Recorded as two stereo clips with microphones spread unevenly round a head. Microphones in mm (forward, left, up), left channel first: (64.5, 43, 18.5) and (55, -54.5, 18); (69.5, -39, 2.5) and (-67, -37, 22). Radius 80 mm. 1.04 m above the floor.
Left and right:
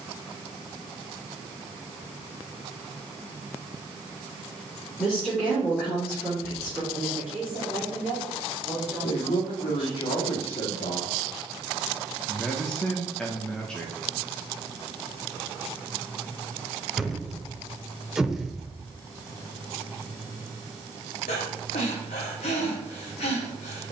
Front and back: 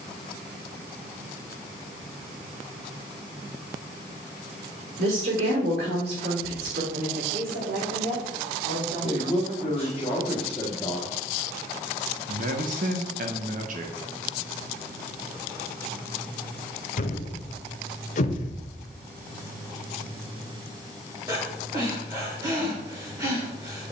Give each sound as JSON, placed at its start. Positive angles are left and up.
{"t": 5.0, "sound": "a woman speaking", "azimuth_deg": 175, "distance_m": 3.0}
{"t": 6.9, "sound": "a woman speaking", "azimuth_deg": -170, "distance_m": 3.0}
{"t": 9.0, "sound": "a man speaking", "azimuth_deg": 75, "distance_m": 1.5}
{"t": 12.3, "sound": "a man speaking", "azimuth_deg": 165, "distance_m": 1.1}
{"t": 17.0, "sound": "a thud", "azimuth_deg": -10, "distance_m": 0.9}
{"t": 21.3, "sound": "breathing", "azimuth_deg": 110, "distance_m": 1.7}